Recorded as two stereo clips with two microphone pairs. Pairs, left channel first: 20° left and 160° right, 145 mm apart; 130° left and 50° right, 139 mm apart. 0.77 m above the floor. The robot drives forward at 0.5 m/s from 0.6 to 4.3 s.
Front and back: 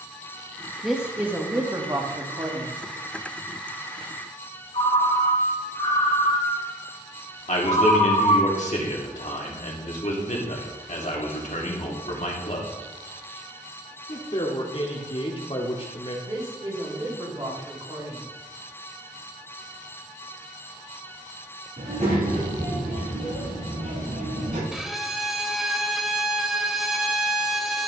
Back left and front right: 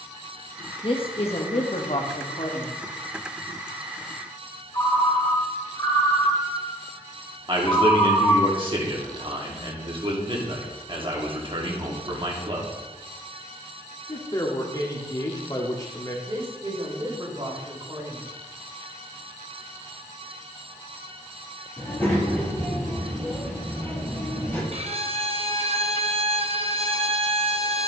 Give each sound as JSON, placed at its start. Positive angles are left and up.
{"t": 0.8, "sound": "a man speaking", "azimuth_deg": 115, "distance_m": 0.9}
{"t": 4.7, "sound": "a ringtone", "azimuth_deg": 70, "distance_m": 1.8}
{"t": 7.5, "sound": "a man speaking", "azimuth_deg": -5, "distance_m": 1.9}
{"t": 14.1, "sound": "a woman speaking", "azimuth_deg": 70, "distance_m": 1.4}
{"t": 16.3, "sound": "a man speaking", "azimuth_deg": -100, "distance_m": 3.5}
{"t": 21.8, "sound": "a child speaking", "azimuth_deg": -155, "distance_m": 4.5}
{"t": 24.7, "sound": "a violin", "azimuth_deg": -70, "distance_m": 0.7}